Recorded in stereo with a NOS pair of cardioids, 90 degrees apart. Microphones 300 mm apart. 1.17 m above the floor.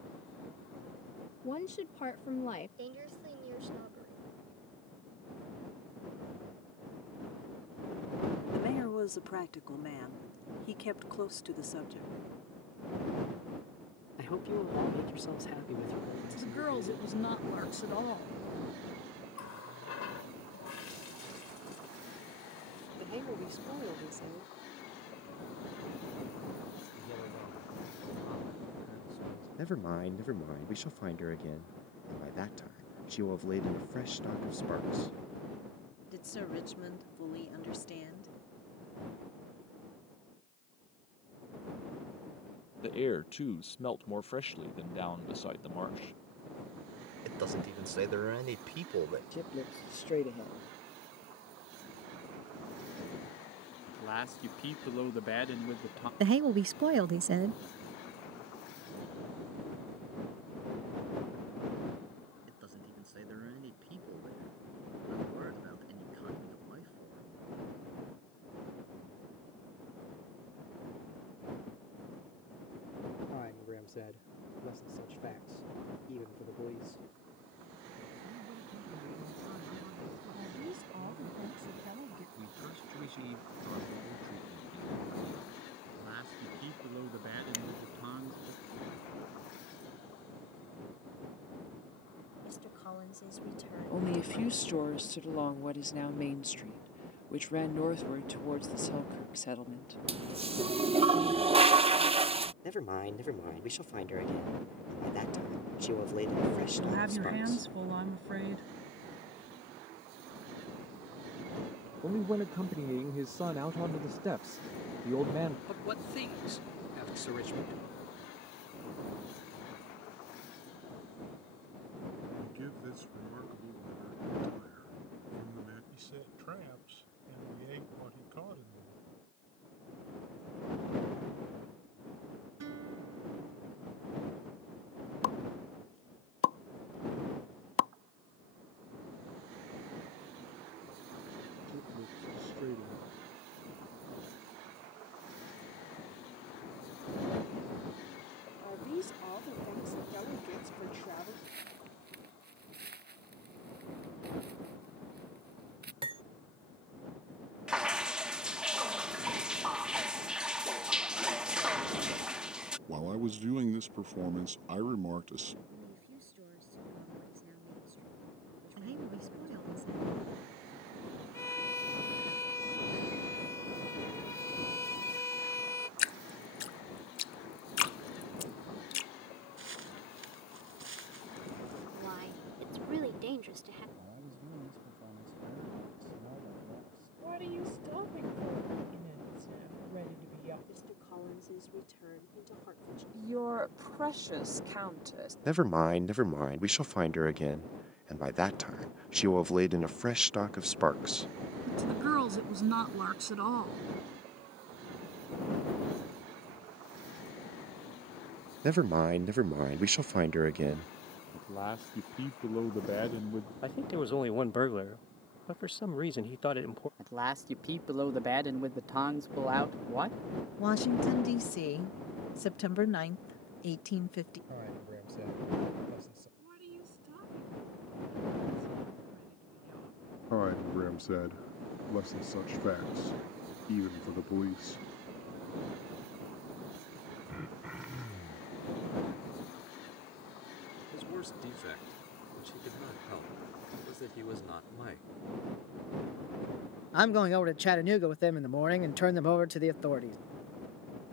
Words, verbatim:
One should part from life dangerously near snobbery. The mayor was a practical man. He kept close to the subject. I hope you will all make yourselves happy with your parents. To the girls, it was not larks at all. The hay will be spoiled, he said. Never mind, never mind. We shall find her again. And by that time, she will have laid in a fresh stock of sparks. Did Sir Richmond fully understand? The air, too, smelt more freshly than down beside the marsh. It doesn't even say there are any people there. Chip looks straight ahead. Last you peep below the bed and with the top. The hay will be spoiled, he said. It doesn't even say there are any people there. Not a word about any kind of life form. Fine, Graham said. Wasn't such facts, even for the police. These all the folks that fellow get. We first receive our medical treatment. Last you keep below the bed and with the tongs. Mister Collins's return. Only a few stores stood along what is now Main Street, which ran northward towards the Selkirk settlement. Never mind, never mind. We shall find her again. By that time, she will have laid in a fresh stock of sparks. You'll have your hands full, I'm afraid. Only when accompanying his son out onto the steps, the old man... But what things? Asked Sir Richmond. Give this remarkable letter entire. From the man he set traps, and we ate what he caught in them. Are these all the things the fellow gets for travel? While I was viewing this performance, I remarked a... Only a few stores stood along what is now Main Street. The hay will be spoiled, he said. Dangerous to have. While I was viewing this performance, I smelled like rocks. What are you stopping for? Innocent, ready to be up. Mister Collins's return into Hertfordshire. Your precious Countess. Never mind, never mind. We shall find her again. And by that time, she will have laid in a fresh stock of sparks. To the girls, it was not larks at all. Never mind, never mind. We shall find her again. Last you peep below the bed and with... I think there was only one burglar, but for some reason he thought it important. At last you peep below the bed and with the tongs pull out what? Washington, D C, September ninth, eighteen fifty. All right, Graham said. What are you stopping? All right, Graham said. Less than such facts, even for the police. Defect, which he could not help, was that he was not Mike. I'm going over to Chattanooga with them in the morning and turn them over to the authorities.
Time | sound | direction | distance
1.4 | a woman speaking | 25° left | ?
2.8 | a woman speaking | 45° right | ?
8.5 | a woman speaking | 60° left | ?
14.2 | a man speaking | 60° left | ?
16.2 | a woman speaking | 40° left | ?
19.4 | a running tap | 55° left | ?
23.0 | a woman speaking | 20° right | ?
27.0 | a man speaking | 70° left | ?
29.6 | a man speaking | 40° left | ?
36.1 | a woman speaking | 55° left | ?
42.8 | a man speaking | 20° left | ?
47.2 | a man speaking | 70° right | ?
49.3 | a man speaking | 25° left | ?
53.9 | a man speaking | 50° left | ?
56.2 | a woman speaking | 45° right | ?
62.5 | a man speaking | 50° right | ?
73.3 | a man speaking | 25° left | ?
78.2 | a man speaking | 55° right | ?
80.3 | a woman speaking | 30° right | ?
82.4 | a man speaking | 45° right | ?
85.8 | a man speaking | 65° right | ?
87.5 | a finger snap | 30° left | ?
92.4 | a woman speaking | 55° left | ?
93.9 | a woman speaking | 25° left | ?
100.1 | a toilet flushing | 20° right | ?
102.6 | a man speaking | 25° left | ?
106.8 | a woman speaking | 40° right | ?
112.0 | a man speaking | 10° right | ?
115.7 | a man speaking | 55° left | ?
122.4 | a man speaking | 50° right | ?
125.9 | a man speaking | 65° right | ?
132.6 | a guitar | 55° right | ?
135.2 | a pop | 45° left | ?
141.7 | a man speaking | 55° right | ?
148.6 | a woman speaking | 25° left | ?
151.4 | footsteps | 35° right | ?
156.0 | cutlery clinking | 20° right | ?
157.7 | dripping | 5° right | ?
162.9 | a man speaking | 25° right | ?
165.7 | a woman speaking | 45° right | ?
168.8 | a woman speaking | 65° right | ?
171.3 | a violin | 10° left | ?
176.0 | dripping | 60° left | ?
179.6 | footsteps | 40° right | ?
181.9 | a woman speaking | 65° right | ?
184.0 | a man speaking | 25° right | ?
187.2 | a woman speaking | 25° right | ?
190.7 | a woman speaking | 65° left | ?
193.1 | a woman speaking | 10° right | ?
195.4 | a man speaking | straight ahead | ?
201.7 | a woman speaking | 60° right | ?
208.6 | a man speaking | 30° right | ?
211.3 | a man speaking | 15° left | ?
213.6 | a man speaking | 15° left | ?
217.0 | a man speaking | 10° right | ?
220.6 | a woman speaking | 65° left | ?
224.5 | a man speaking | 30° right | ?
226.4 | a woman speaking | 60° right | ?
230.3 | a man speaking | 55° left | ?
237.3 | throat clearing | 5° right | ?
240.9 | a man speaking | 45° left | ?
246.9 | a man speaking | 45° left | ?